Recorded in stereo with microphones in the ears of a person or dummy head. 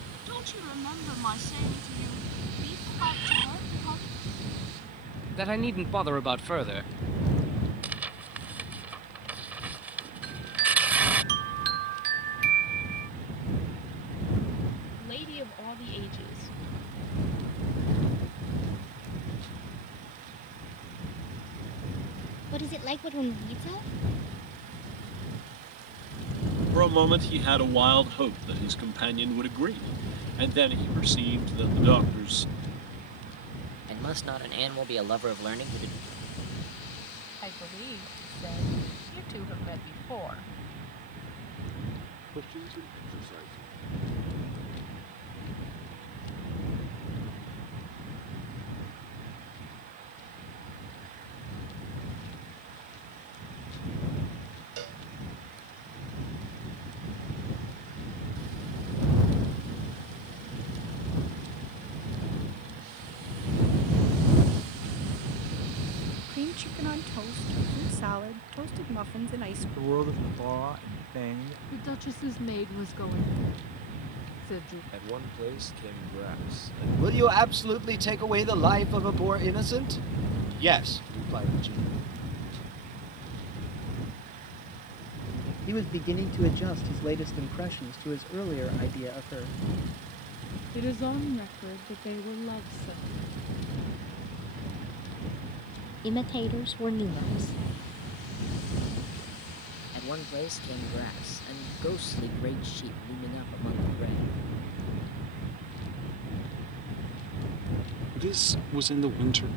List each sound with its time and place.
0.3 s a woman speaking: 85° right; by 4.0 s 90° right
3.0 s a bird: 75° right (ahead or behind)
5.4 s a man speaking: centre (ahead or behind)
7.8 s tearing paper: 10° right (ahead or behind)
10.2 s a chime: 55° right (ahead or behind)
15.0 s a woman speaking: 45° left (ahead or behind)
22.5 s a woman speaking: 40° left (ahead or behind)
26.7 s a man speaking: 65° right (ahead or behind)
33.9 s a man speaking: 75° right (ahead or behind)
37.4 s a woman speaking: 10° left (ahead or behind)
42.4 s a man speaking: 25° right (ahead or behind)
54.8 s a cowbell: 65° right (ahead or behind)
66.3 s a woman speaking: 40° right (ahead or behind)
69.8 s a man speaking: 80° right
71.7 s a woman speaking: 80° left
74.9 s a man speaking: 50° right (ahead or behind)
77.0 s a man speaking: 20° right (ahead or behind)
85.7 s a man speaking: 15° left (ahead or behind)
90.7 s a woman speaking: 55° left (ahead or behind)
96.0 s a woman speaking: 25° left (ahead or behind)
99.9 s a man speaking: 65° left (ahead or behind)
108.2 s a man speaking: 35° right (ahead or behind)